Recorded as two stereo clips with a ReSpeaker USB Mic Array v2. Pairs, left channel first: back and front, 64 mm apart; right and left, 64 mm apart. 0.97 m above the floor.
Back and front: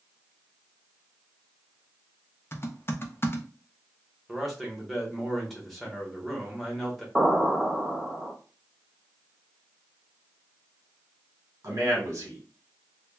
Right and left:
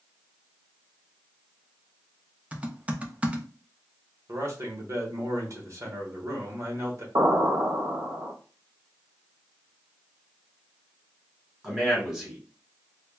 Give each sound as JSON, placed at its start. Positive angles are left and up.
{"t": 2.5, "sound": "typing on a keyboard", "azimuth_deg": 150, "distance_m": 0.5}
{"t": 4.3, "sound": "a man speaking", "azimuth_deg": 95, "distance_m": 1.0}
{"t": 7.2, "sound": "an explosion", "azimuth_deg": 90, "distance_m": 0.9}
{"t": 11.6, "sound": "a man speaking", "azimuth_deg": 15, "distance_m": 1.3}